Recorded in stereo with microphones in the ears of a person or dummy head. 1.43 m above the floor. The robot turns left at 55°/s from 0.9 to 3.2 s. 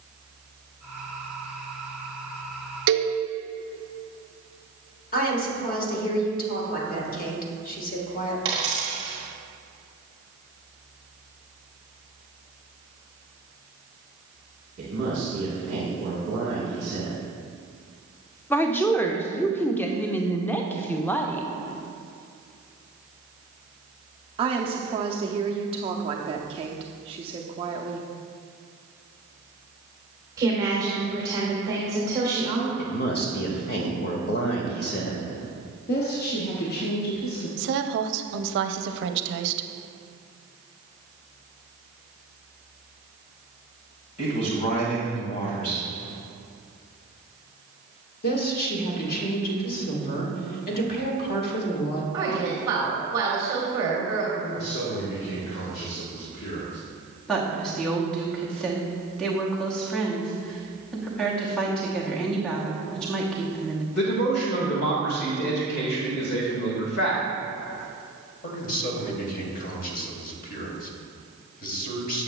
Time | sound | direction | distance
2.9 | a cowbell | 70° right (ahead or behind) | 0.5 m
5.1 | a woman speaking | 50° left (ahead or behind) | 1.5 m
8.4 | a dropped coin | 30° right (ahead or behind) | 1.8 m
14.8 | a man speaking | 45° right (ahead or behind) | 1.6 m
18.5 | a woman speaking | 10° left (ahead or behind) | 0.6 m
24.4 | a woman speaking | 25° right (ahead or behind) | 0.6 m
30.4 | a woman speaking | 20° right (ahead or behind) | 1.8 m
32.8 | a man speaking | 55° left (ahead or behind) | 1.1 m
35.9 | a woman speaking | 55° left (ahead or behind) | 0.8 m
37.6 | a woman speaking | 70° right (ahead or behind) | 0.6 m
44.2 | a man speaking | 40° left (ahead or behind) | 1.9 m
48.2 | a woman speaking | 55° left (ahead or behind) | 1.6 m
52.1 | a woman speaking | 15° right (ahead or behind) | 1.9 m
54.3 | a man speaking | 75° left (ahead or behind) | 1.4 m
57.3 | a woman speaking | centre (ahead or behind) | 1.0 m
64.0 | a man speaking | 55° left (ahead or behind) | 1.6 m
68.4 | a man speaking | 50° left (ahead or behind) | 1.4 m